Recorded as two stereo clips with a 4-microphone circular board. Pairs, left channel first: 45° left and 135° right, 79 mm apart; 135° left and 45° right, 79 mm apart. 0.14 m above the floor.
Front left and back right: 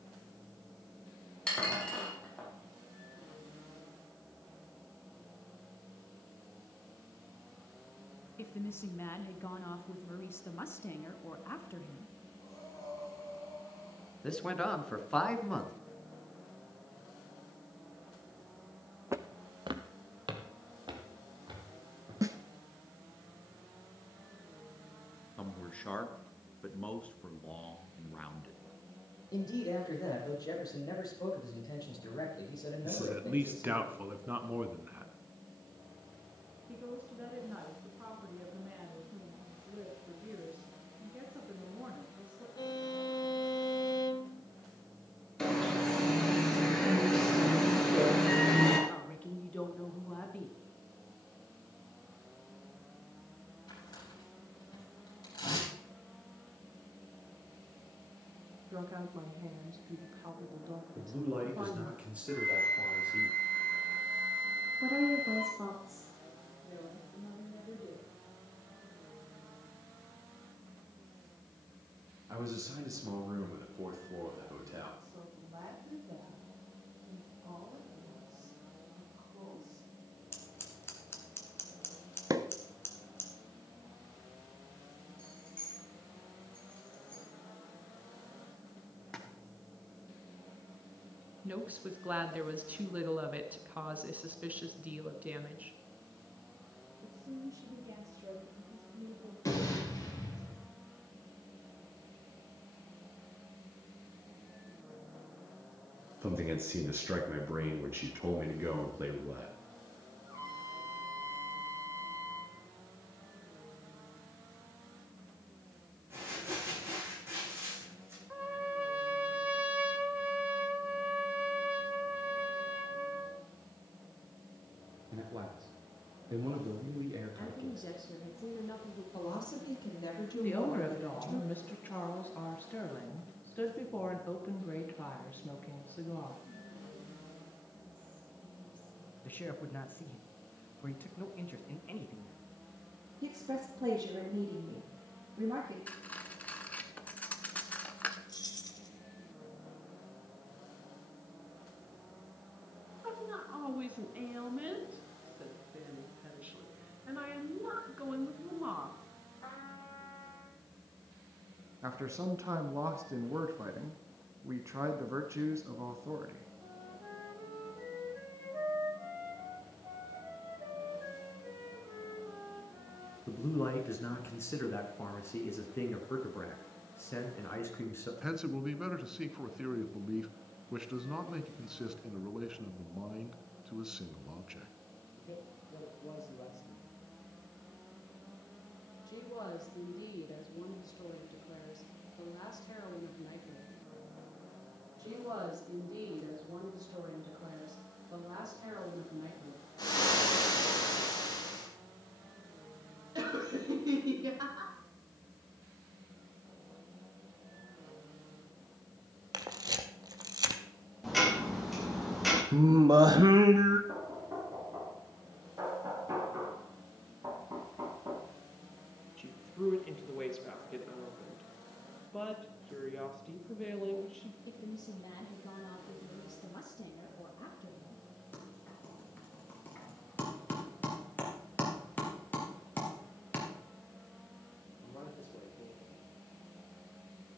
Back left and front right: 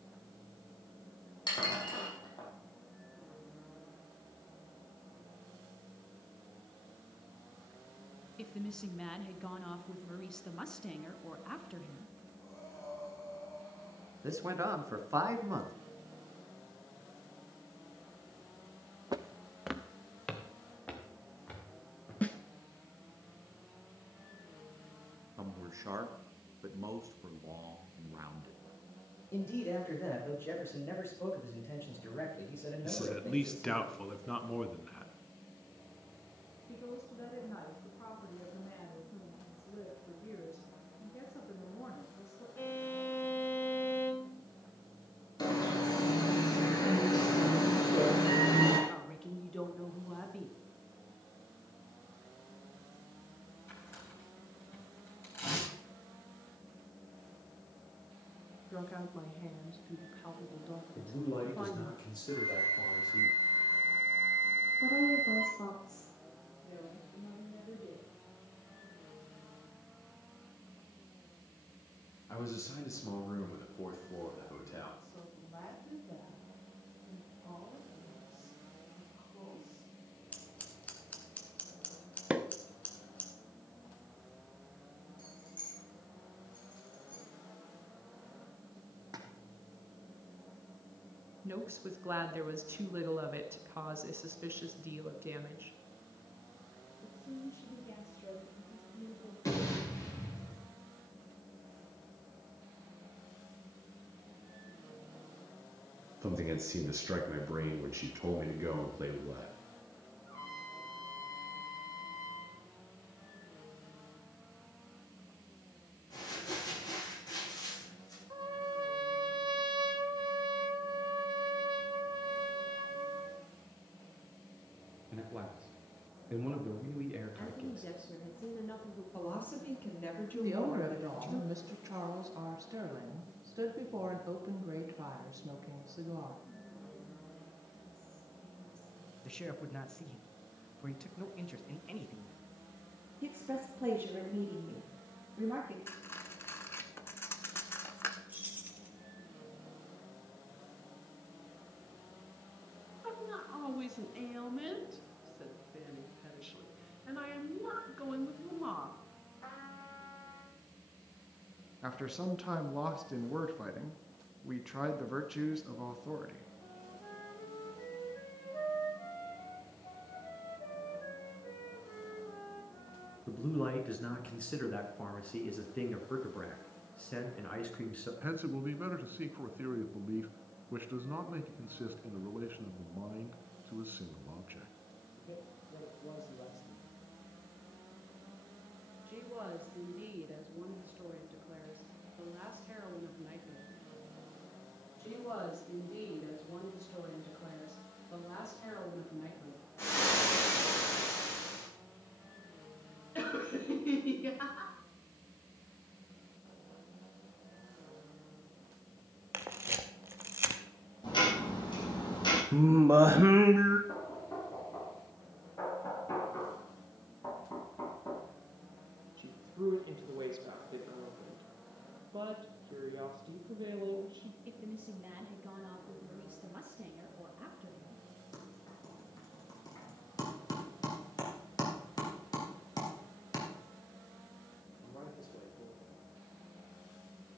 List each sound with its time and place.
1.5 s dishes clattering: 125° left, 5 m
8.4 s a woman speaking: 60° left, 1.2 m
12.4 s breathing: 90° left, 4 m
14.2 s a man speaking: 30° right, 1.3 m
19.1 s footsteps: 80° right, 0.6 m; by 22.1 s 155° right, 4.5 m
22.2 s a snare drum: 160° right, 1.1 m
25.4 s a man speaking: 25° right, 1.5 m
29.3 s a man speaking: 80° left, 4.5 m
32.8 s a man speaking: 155° right, 1.3 m
36.7 s a woman speaking: 165° left, 2 m
42.6 s a violin: 75° left, 0.8 m
45.4 s an alarm: 125° left, 3.5 m
48.9 s a woman speaking: 65° left, 1.6 m
53.7 s tearing paper: 75° left, 7 m
58.7 s a woman speaking: 155° right, 1.8 m
61.0 s a man speaking: 150° left, 4.5 m
62.3 s a flute: 115° left, 7.5 m
64.8 s a woman speaking: 135° left, 1.7 m
66.6 s a woman speaking: 105° left, 4.5 m
72.3 s a man speaking: straight behind, 3.5 m
75.0 s a woman speaking: 175° right, 7.5 m
80.3 s scissors: 75° left, 2.0 m
82.3 s a pop: 115° right, 0.7 m
85.2 s keys jangling: 120° left, 5 m
89.1 s a splash: 35° right, 1.8 m
91.4 s a woman speaking: 80° right, 1.5 m
97.0 s a woman speaking: 175° right, 4 m
99.5 s an explosion: 90° left, 5.5 m
106.2 s a man speaking: 85° right, 1.7 m
110.3 s a trumpet: 170° left, 6.5 m
116.1 s crumpling: 165° left, 8 m
118.3 s a trumpet: 65° right, 0.9 m
125.1 s a man speaking: 120° right, 3.5 m
127.4 s a woman speaking: 80° left, 1.4 m
129.1 s a woman speaking: 70° left, 4 m
130.4 s a woman speaking: 15° right, 2.5 m
136.4 s whispering: 55° left, 4.5 m
139.2 s a man speaking: 65° left, 1.3 m
143.2 s a woman speaking: 110° right, 4 m
145.9 s cutlery clinking: 100° left, 1.0 m
148.3 s keys jangling: 20° left, 1.8 m
153.0 s a woman speaking: 115° right, 1.7 m
159.4 s a trumpet: 85° left, 6 m
161.8 s a man speaking: 130° right, 1.2 m
166.6 s a flute: 165° left, 8 m
173.3 s a man speaking: 75° left, 1.6 m
178.2 s a man speaking: 60° right, 1.1 m
185.2 s a man speaking: 90° left, 3 m
189.1 s a woman speaking: 20° left, 2.5 m
195.0 s a woman speaking: 170° right, 7 m
199.8 s frying: 80° left, 4.5 m
203.2 s laughter: 165° right, 4.5 m
209.3 s a camera shutter: 105° right, 1.0 m
211.0 s ticking: 135° left, 4.5 m
212.5 s singing: 100° right, 1.2 m
213.9 s knocking: straight behind, 3.5 m
219.2 s a woman speaking: 40° right, 3 m
224.4 s a woman speaking: 25° left, 3 m
228.3 s typing on a keyboard: 110° left, 4 m
234.8 s a man speaking: 110° left, 6.5 m